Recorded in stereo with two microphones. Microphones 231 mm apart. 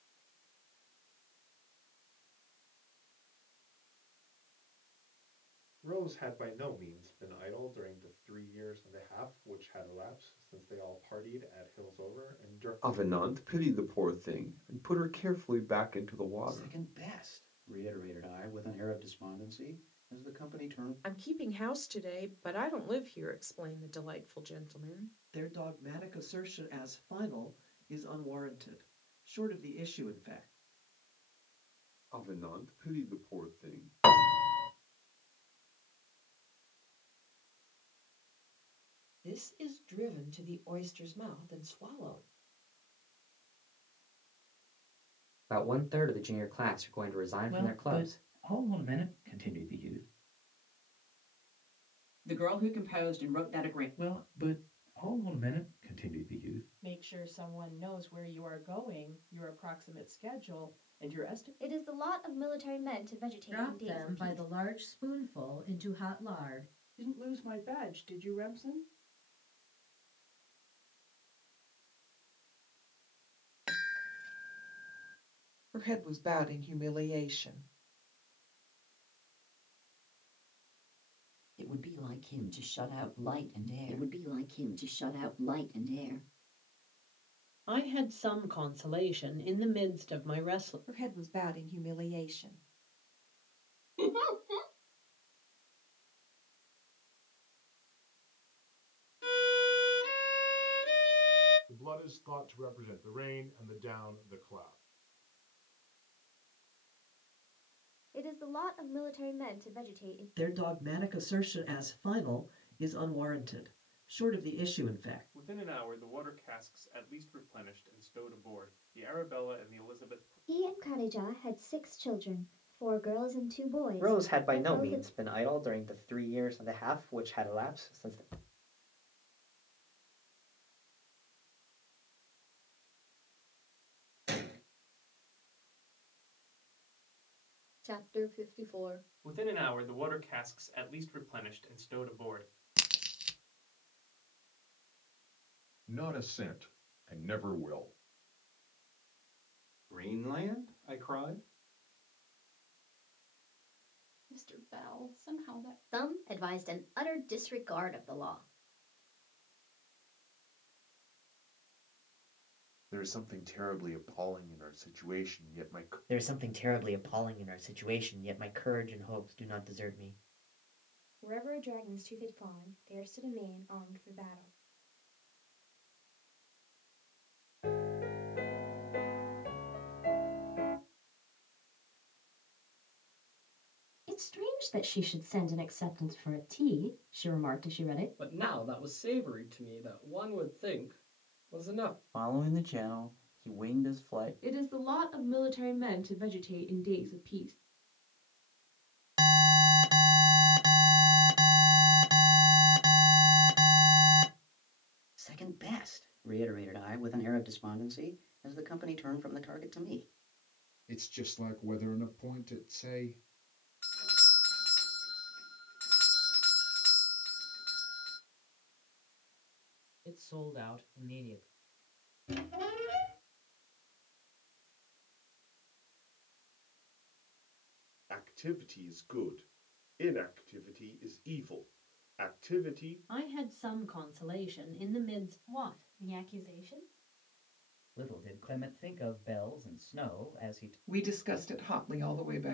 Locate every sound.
5.8 s a man speaking: 50° right (ahead or behind), 2 m
12.8 s a man speaking: 15° right (ahead or behind), 1.0 m
16.5 s a man speaking: 40° right (ahead or behind), 1.8 m
21.0 s a woman speaking: centre (ahead or behind), 0.9 m
25.3 s a man speaking: 55° right (ahead or behind), 1.9 m
32.1 s a man speaking: 10° right (ahead or behind), 1.6 m
34.0 s a piano: 5° left (ahead or behind), 0.7 m
39.2 s a woman speaking: 35° right (ahead or behind), 1.7 m
45.5 s a man speaking: 20° right (ahead or behind), 1.2 m
47.5 s a man speaking: 40° right (ahead or behind), 1.6 m
52.2 s a woman speaking: 50° right (ahead or behind), 2 m
54.0 s a man speaking: 45° left (ahead or behind), 1.4 m
56.8 s a woman speaking: 20° right (ahead or behind), 1.8 m
61.6 s a woman speaking: centre (ahead or behind), 1.5 m
63.5 s a woman speaking: 10° right (ahead or behind), 2.5 m
67.0 s a woman speaking: 45° right (ahead or behind), 1.5 m
73.7 s a chime: 5° right (ahead or behind), 0.6 m
75.7 s a woman speaking: 20° right (ahead or behind), 1.0 m
81.6 s a woman speaking: 25° left (ahead or behind), 1.4 m
83.9 s a woman speaking: 45° right (ahead or behind), 1.9 m
87.7 s a woman speaking: 30° right (ahead or behind), 1.0 m
90.9 s a woman speaking: 30° right (ahead or behind), 1.5 m
94.0 s a giggle: 40° right (ahead or behind), 1.8 m
99.2 s a violin: 60° left (ahead or behind), 0.6 m
101.7 s a man speaking: 25° right (ahead or behind), 1.8 m
108.1 s a woman speaking: 10° left (ahead or behind), 0.9 m
110.4 s a man speaking: 70° right (ahead or behind), 2.5 m
115.3 s a man speaking: 20° right (ahead or behind), 1.8 m
120.5 s a woman speaking: 20° left (ahead or behind), 0.9 m
124.0 s a man speaking: 15° right (ahead or behind), 1.4 m
128.3 s a thud: 10° left (ahead or behind), 0.6 m
134.3 s a gunshot: 55° right (ahead or behind), 0.6 m
137.8 s a woman speaking: 10° right (ahead or behind), 0.8 m
139.2 s a man speaking: 30° right (ahead or behind), 2.5 m
142.8 s a crack: 5° right (ahead or behind), 0.5 m
145.9 s a man speaking: 5° right (ahead or behind), 2 m
149.9 s a man speaking: 30° right (ahead or behind), 2 m
154.3 s a woman speaking: 20° right (ahead or behind), 1.3 m
155.9 s a woman speaking: 10° right (ahead or behind), 1.4 m
162.9 s a man speaking: 20° right (ahead or behind), 1.1 m
166.1 s a man speaking: 35° right (ahead or behind), 1.3 m
171.2 s a woman speaking: 40° right (ahead or behind), 1.2 m
177.6 s a piano: 45° left (ahead or behind), 0.8 m
184.1 s a woman speaking: 45° right (ahead or behind), 2 m
188.2 s a man speaking: 25° right (ahead or behind), 1.5 m
192.1 s a man speaking: 15° right (ahead or behind), 1.4 m
194.4 s a woman speaking: 20° right (ahead or behind), 1.8 m
199.2 s an alarm: 20° right (ahead or behind), 1.1 m
205.2 s a man speaking: centre (ahead or behind), 1.6 m
210.9 s a man speaking: 40° left (ahead or behind), 1.2 m
213.8 s a doorbell: 10° left (ahead or behind), 1.6 m
220.1 s a man speaking: 40° right (ahead or behind), 1.9 m
222.3 s a squeak: 30° right (ahead or behind), 1.4 m
228.1 s a man speaking: 40° right (ahead or behind), 1.6 m
233.1 s a woman speaking: 15° right (ahead or behind), 1.7 m
235.5 s a woman speaking: 15° right (ahead or behind), 2.5 m
238.0 s a man speaking: 40° left (ahead or behind), 1.4 m
240.9 s a woman speaking: 35° right (ahead or behind), 2.0 m